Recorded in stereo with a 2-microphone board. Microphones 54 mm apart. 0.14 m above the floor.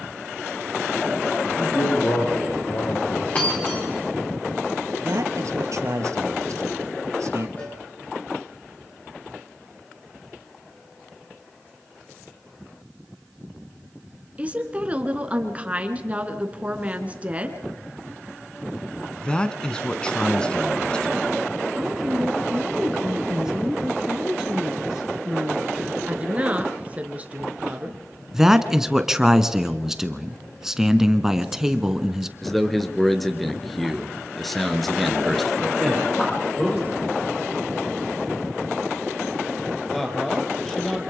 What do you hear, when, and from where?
1.6 s a man speaking: 75° left (ahead or behind), 5.5 m
3.4 s breaking glass: 30° left (ahead or behind), 7.5 m
5.0 s a man speaking: 65° right (ahead or behind), 2.5 m
7.6 s a cowbell: 25° left (ahead or behind), 6.5 m
14.4 s a woman speaking: 25° right (ahead or behind), 2 m
19.2 s a man speaking: 15° left (ahead or behind), 1.1 m
21.8 s a woman speaking: 10° right (ahead or behind), 1.5 m
26.1 s a woman speaking: 25° right (ahead or behind), 2 m
28.3 s a man speaking: 10° right (ahead or behind), 1.2 m
32.4 s a man speaking: 5° left (ahead or behind), 2 m
35.8 s a man speaking: 30° left (ahead or behind), 7.5 m
39.9 s a woman speaking: 5° left (ahead or behind), 2.5 m